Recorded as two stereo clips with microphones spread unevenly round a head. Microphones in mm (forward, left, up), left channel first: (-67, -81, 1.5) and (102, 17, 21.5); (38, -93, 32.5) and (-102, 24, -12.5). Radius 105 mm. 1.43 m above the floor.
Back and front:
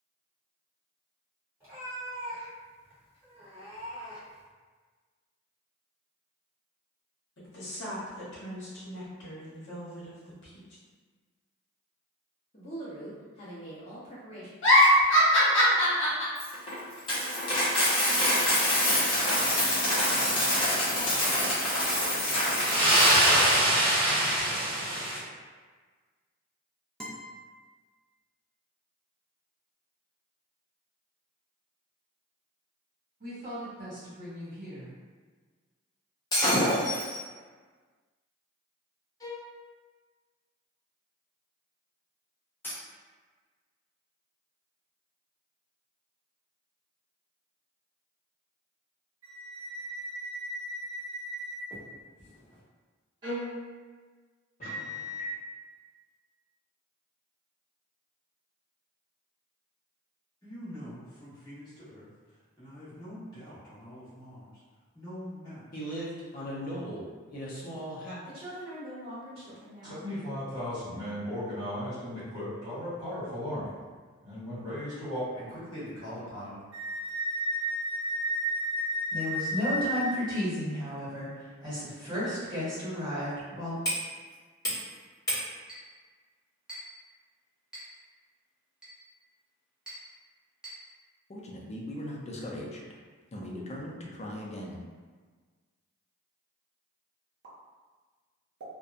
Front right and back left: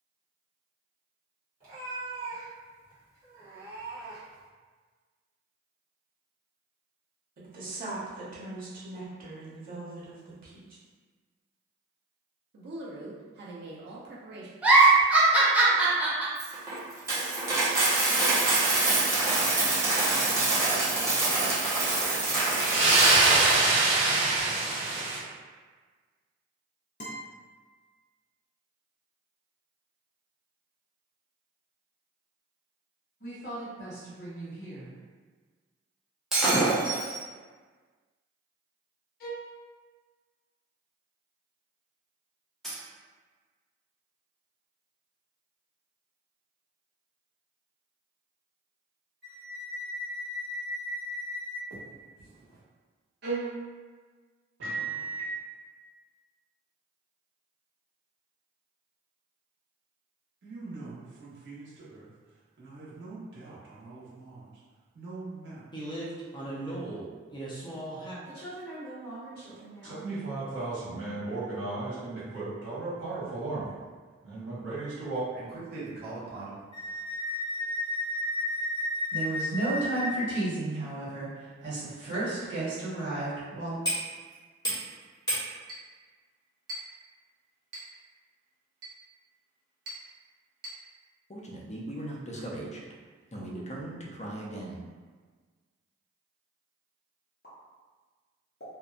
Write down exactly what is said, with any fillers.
like the sap that turns to nectar in the velvet of the peach. The Boolaroo, having made all preparations. We thought it best to bring you here. Do you know, from Phoenix to Earth, and I have no doubt on all of Mars, no map. He lived on a knoll in a small house. The children are no longer children now. seventy-five thousand men organized and equipped are a powerful army. And when raised to all... And quickly be called upon... There was no time for teasing, however, as the first guest arrived while... Fortunately, we were not discouraged, and we determined to try again.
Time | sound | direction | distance
1.6 | a cat meowing | 90° left | 1.3 m
7.4 | a woman speaking | 175° left | 1.0 m
12.5 | a woman speaking | 150° left | 0.7 m
14.6 | a giggle | 135° right | 0.8 m
16.4 | a dropped coin | 140° right | 0.9 m
22.6 | a splash | 125° left | 1.4 m
27.0 | a guitar | 60° right | 0.7 m
33.2 | a woman speaking | 15° right | 1.3 m
36.3 | breaking glass | 100° right | 0.8 m
39.2 | a violin | 80° right | 0.5 m
42.6 | a dropped coin | 75° right | 0.7 m
49.2 | a flute | 100° left | 1.8 m
51.7 | a finger snap | 145° left | 1.1 m
53.2 | a violin | 95° left | 0.7 m
54.6 | a microwave | 155° left | 1.1 m
60.4 | a man speaking | 140° left | 1.0 m
65.7 | a man speaking | 110° right | 0.5 m
68.2 | a woman speaking | 5° right | 1.0 m
69.8 | a man speaking | 100° left | 1.3 m
75.3 | a man speaking | 175° left | 1.2 m
76.7 | a flute | 25° left | 0.7 m
79.1 | a woman speaking | 100° left | 1.2 m
83.8 | hammering | 80° right | 1.2 m
85.7 | a clink | 105° left | 0.7 m
91.3 | a man speaking | 95° right | 0.5 m
97.4 | a pop | 5° left | 0.7 m